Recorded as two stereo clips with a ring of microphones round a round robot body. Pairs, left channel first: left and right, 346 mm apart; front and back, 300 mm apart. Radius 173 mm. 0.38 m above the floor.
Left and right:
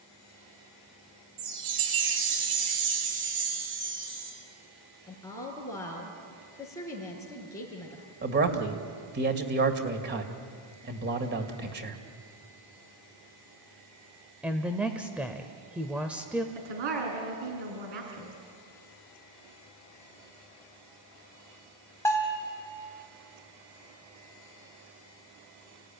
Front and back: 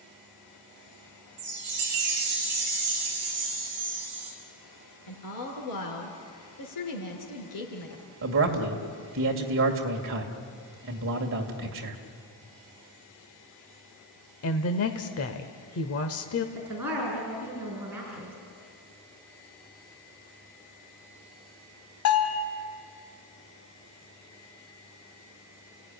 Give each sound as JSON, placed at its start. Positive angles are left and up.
{"t": 1.4, "sound": "a chime", "azimuth_deg": -120, "distance_m": 4.5}
{"t": 5.1, "sound": "a woman speaking", "azimuth_deg": 10, "distance_m": 5.0}
{"t": 8.2, "sound": "a man speaking", "azimuth_deg": -145, "distance_m": 2.0}
{"t": 14.4, "sound": "a woman speaking", "azimuth_deg": -5, "distance_m": 1.1}
{"t": 16.6, "sound": "a woman speaking", "azimuth_deg": -95, "distance_m": 4.5}
{"t": 22.1, "sound": "a bell", "azimuth_deg": 10, "distance_m": 3.0}